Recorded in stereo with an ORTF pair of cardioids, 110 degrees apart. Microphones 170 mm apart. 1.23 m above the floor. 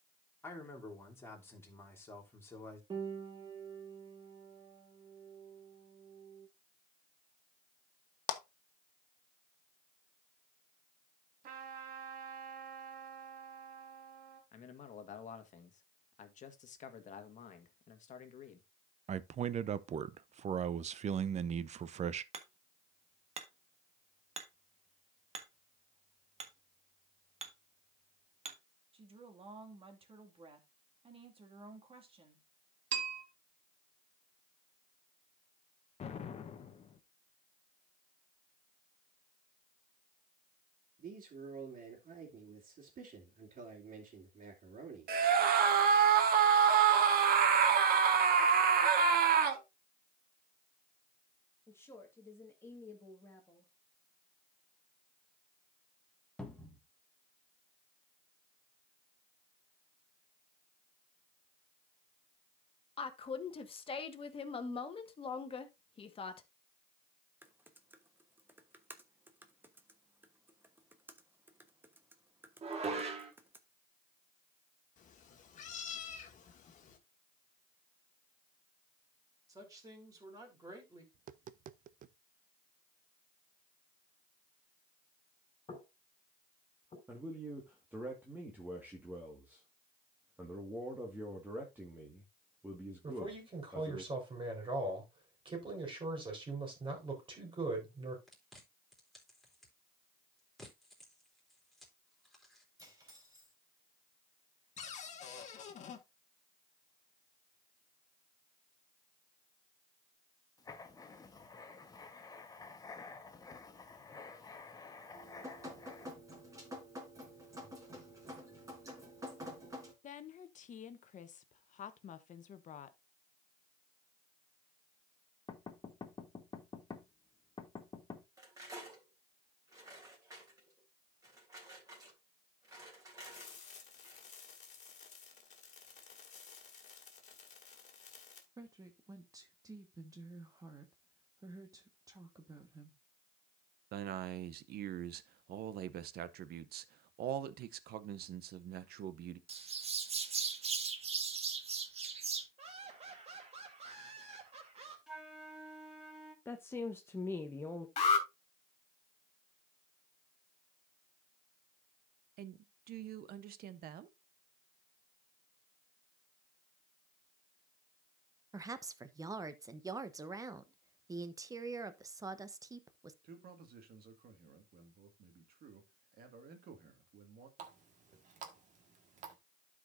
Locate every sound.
0.4 s a man speaking: 15° left, 3 m
2.9 s a piano: 30° right, 1.7 m
8.3 s a clap: 65° left, 1.1 m
11.4 s a trumpet: 65° right, 3 m
14.5 s a man speaking: 50° left, 1.6 m
19.1 s a man speaking: 40° right, 0.6 m
22.3 s hammering: 40° right, 1.5 m
28.9 s a woman speaking: 35° right, 2 m
32.9 s a bell: 45° right, 2 m
36.0 s an explosion: 40° left, 1.0 m
41.0 s a man speaking: 50° right, 3 m
45.1 s a scream: 60° right, 2.0 m
51.7 s a woman speaking: 15° left, 1.9 m
56.4 s a cupboard door: 5° left, 1.6 m
63.0 s a woman speaking: 35° left, 1.5 m
67.4 s typing on a keyboard: 10° right, 1.1 m
72.6 s dishes clattering: 40° right, 1.6 m
75.0 s a cat meowing: 50° left, 1.6 m
79.5 s a woman speaking: 20° right, 3.5 m
81.1 s tapping: 50° right, 0.5 m
85.7 s knocking: 35° left, 4 m
87.1 s a man speaking: 10° right, 1.8 m
93.0 s a man speaking: 30° right, 4 m
98.3 s chewing: straight ahead, 3.5 m
102.8 s cutlery clinking: 20° right, 4.5 m
104.8 s a cupboard door: 45° left, 1.5 m
110.6 s writing: 20° left, 1.3 m
115.1 s dripping: 20° right, 3 m
120.0 s a woman speaking: 50° left, 1.0 m
125.5 s knocking: 25° left, 1.3 m
128.4 s cutlery clinking: 20° right, 3.5 m
133.2 s frying: 45° left, 2.5 m
138.6 s a woman speaking: 20° right, 1.4 m
143.9 s a man speaking: 65° right, 0.7 m
149.5 s a bird: 35° right, 1.2 m
152.6 s laughter: 40° right, 3 m
155.1 s a flute: 5° right, 2.0 m
156.4 s a woman speaking: 15° left, 0.9 m
158.0 s an alarm: 40° left, 3 m
162.4 s a woman speaking: 65° right, 0.9 m
168.5 s a woman speaking: 20° right, 0.8 m
173.2 s a man speaking: 65° right, 1.9 m
177.6 s a running tap: 50° right, 1.7 m